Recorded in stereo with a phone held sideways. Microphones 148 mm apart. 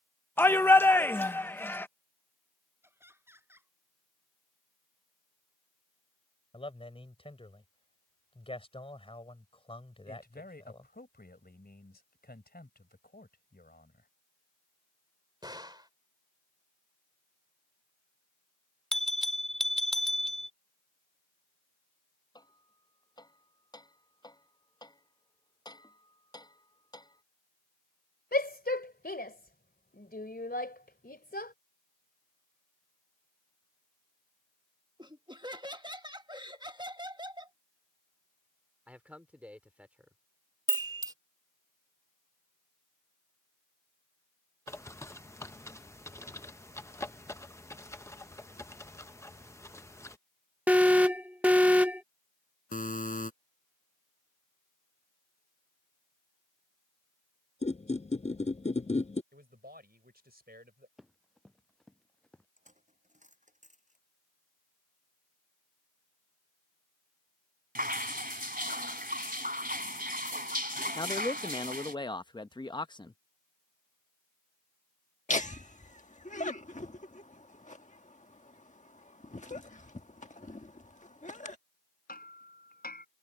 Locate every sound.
0.4 s a shout: 15° left (ahead or behind)
2.8 s laughter: 15° right (ahead or behind)
6.5 s a man speaking: 35° left (ahead or behind)
10.1 s a man speaking: 85° left
15.4 s a gunshot: 25° right (ahead or behind)
18.9 s a bell: centre (ahead or behind)
22.4 s hammering: 25° left (ahead or behind)
28.3 s a shout: 85° left
35.0 s laughter: 30° right (ahead or behind)
38.9 s a man speaking: 10° right (ahead or behind)
40.7 s a chime: 20° right (ahead or behind)
44.7 s a bird: 20° left (ahead or behind)
50.7 s an alarm: 10° right (ahead or behind)
52.7 s a buzzer: 60° left (ahead or behind)
57.6 s a squeak: 45° left (ahead or behind)
59.3 s a man speaking: 80° right
61.0 s running footsteps: 5° right (ahead or behind); by 62.5 s 5° left (ahead or behind)
62.6 s a dropped coin: 50° right (ahead or behind)
67.8 s dripping: 70° right (ahead or behind)
71.0 s a man speaking: 30° left (ahead or behind)
75.3 s laughter: 50° left (ahead or behind)
82.1 s hammering: 70° left (ahead or behind)